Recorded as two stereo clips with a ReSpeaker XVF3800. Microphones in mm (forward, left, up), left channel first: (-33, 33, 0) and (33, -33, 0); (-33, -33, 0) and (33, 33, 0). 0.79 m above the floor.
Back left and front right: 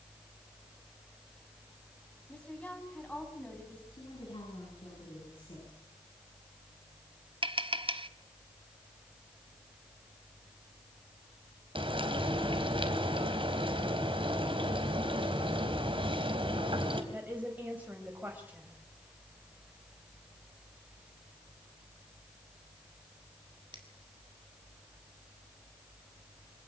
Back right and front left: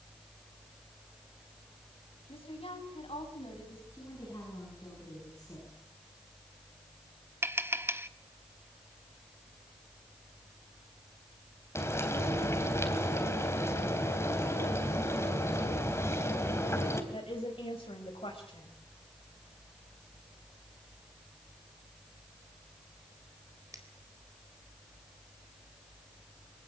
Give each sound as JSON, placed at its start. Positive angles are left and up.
{"t": 2.3, "sound": "a woman speaking", "azimuth_deg": -150, "distance_m": 7.5}
{"t": 3.9, "sound": "a woman speaking", "azimuth_deg": 170, "distance_m": 9.0}
{"t": 7.4, "sound": "tapping", "azimuth_deg": -20, "distance_m": 1.2}
{"t": 11.8, "sound": "frying", "azimuth_deg": -75, "distance_m": 3.5}
{"t": 17.1, "sound": "a woman speaking", "azimuth_deg": -120, "distance_m": 4.5}
{"t": 23.7, "sound": "a finger snap", "azimuth_deg": -10, "distance_m": 4.0}